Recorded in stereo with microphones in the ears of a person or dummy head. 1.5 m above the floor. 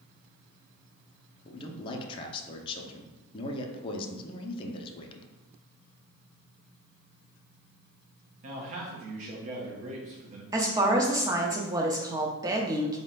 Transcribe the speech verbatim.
But we don't like traps for our children, nor yet poisons, nor anything that is wicked. Now half of you shall gather grapes for them. As far as the science of what is called begging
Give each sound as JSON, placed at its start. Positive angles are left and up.
{"t": 1.4, "sound": "a man speaking", "side_deg": 30, "distance_m": 0.6}
{"t": 8.4, "sound": "a man speaking", "side_deg": -45, "distance_m": 0.8}
{"t": 10.5, "sound": "a woman speaking", "side_deg": -20, "distance_m": 0.7}